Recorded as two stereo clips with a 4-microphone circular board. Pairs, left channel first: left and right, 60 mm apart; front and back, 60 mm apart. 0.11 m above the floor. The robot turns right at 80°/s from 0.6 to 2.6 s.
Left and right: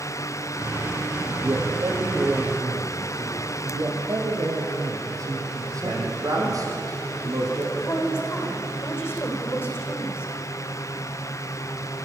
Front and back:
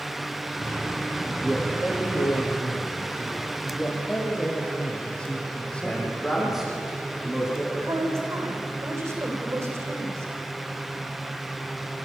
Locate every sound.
1.2 s a man speaking: 130° right, 5.5 m; by 3.5 s 20° right, 5.5 m
3.6 s a man speaking: 75° right, 3.5 m
5.8 s a man speaking: 95° right, 5.5 m
7.8 s a woman speaking: 140° left, 7 m